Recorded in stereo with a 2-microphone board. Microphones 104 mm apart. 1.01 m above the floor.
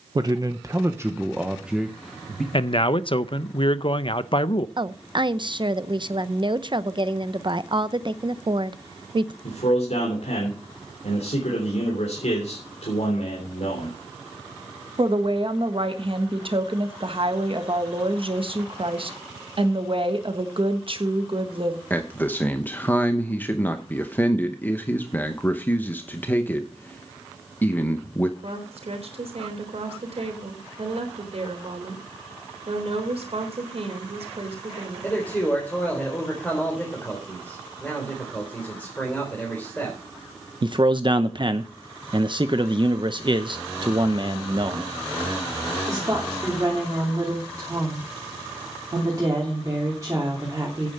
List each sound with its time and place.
0.1 s a man speaking: 40° right (ahead or behind), 0.8 m; by 2.4 s centre (ahead or behind), 1.2 m
2.5 s a man speaking: 50° left (ahead or behind), 0.5 m
4.8 s a woman speaking: 45° right (ahead or behind), 0.5 m
9.4 s a man speaking: 80° left, 3.5 m
15.0 s a woman speaking: 55° right (ahead or behind), 1.4 m
21.9 s a man speaking: 15° left (ahead or behind), 0.8 m
28.4 s a woman speaking: 70° right (ahead or behind), 3.5 m
35.0 s a man speaking: 15° left (ahead or behind), 4 m
40.6 s a man speaking: 45° right (ahead or behind), 0.6 m
45.9 s a woman speaking: 30° right (ahead or behind), 3 m